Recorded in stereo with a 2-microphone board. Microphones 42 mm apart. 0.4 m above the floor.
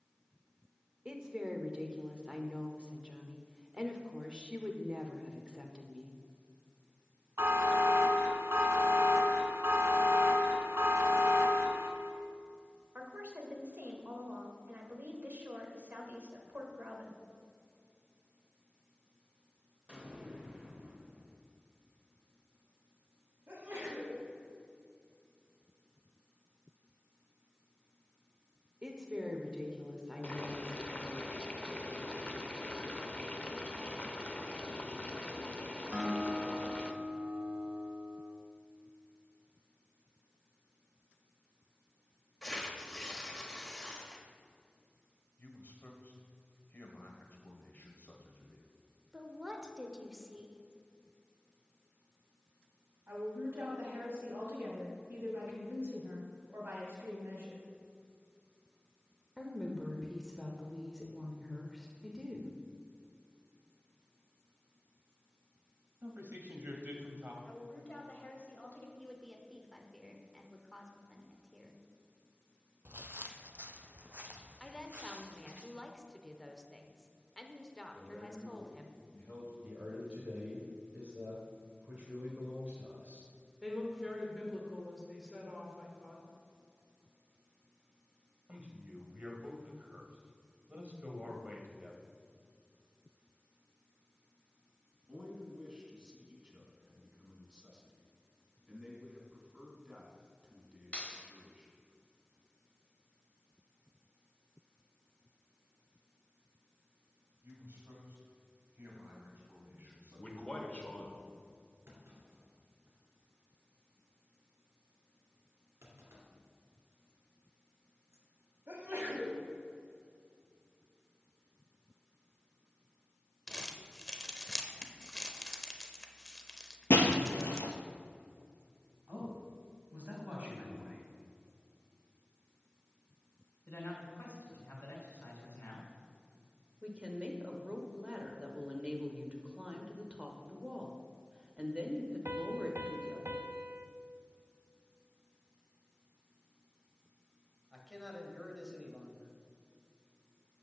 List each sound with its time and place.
1.1 s a woman speaking: 20° right (ahead or behind), 0.9 m
7.4 s a buzzer: 90° right, 1.0 m
12.9 s a woman speaking: 45° right (ahead or behind), 1.4 m
19.9 s an explosion: 30° right (ahead or behind), 1.9 m
23.5 s a sneeze: 60° right (ahead or behind), 3.5 m
28.8 s a woman speaking: 15° right (ahead or behind), 0.8 m
30.2 s boiling: 35° left (ahead or behind), 0.6 m
35.9 s a guitar: 40° right (ahead or behind), 1.6 m
42.4 s tearing paper: 15° left (ahead or behind), 1.3 m
45.4 s a man speaking: 45° left (ahead or behind), 1.5 m
49.1 s a woman speaking: 15° right (ahead or behind), 0.9 m
53.1 s a woman speaking: 65° right (ahead or behind), 2.0 m
59.4 s a woman speaking: 5° right (ahead or behind), 0.9 m
66.0 s a man speaking: 55° right (ahead or behind), 1.7 m
67.4 s a woman speaking: 35° left (ahead or behind), 1.7 m
69.0 s a woman speaking: 10° right (ahead or behind), 1.0 m
72.8 s footsteps: 55° right (ahead or behind), 0.6 m; by 75.6 s 35° right (ahead or behind), 1.9 m
74.6 s a woman speaking: 15° left (ahead or behind), 0.8 m
77.9 s a man speaking: 35° left (ahead or behind), 2 m
79.6 s a man speaking: 35° right (ahead or behind), 1.6 m
83.6 s a woman speaking: 5° right (ahead or behind), 1.4 m
88.5 s a man speaking: 35° right (ahead or behind), 1.6 m
95.1 s a man speaking: 20° right (ahead or behind), 2.5 m
100.9 s a clap: 25° left (ahead or behind), 1.6 m
107.4 s a man speaking: 60° right (ahead or behind), 3 m
110.2 s a man speaking: 35° left (ahead or behind), 1.0 m
111.9 s a clunk: 80° right, 2.5 m
118.7 s a sneeze: 60° right (ahead or behind), 2.5 m
123.5 s crumpling: 15° left (ahead or behind), 0.7 m
126.9 s breaking glass: 75° left (ahead or behind), 1.1 m
129.1 s a man speaking: 40° right (ahead or behind), 2.5 m
133.7 s a man speaking: 60° left (ahead or behind), 2 m
136.8 s a woman speaking: 25° right (ahead or behind), 1.1 m
142.2 s a piano: 80° right, 0.5 m
147.7 s a man speaking: 5° right (ahead or behind), 1.7 m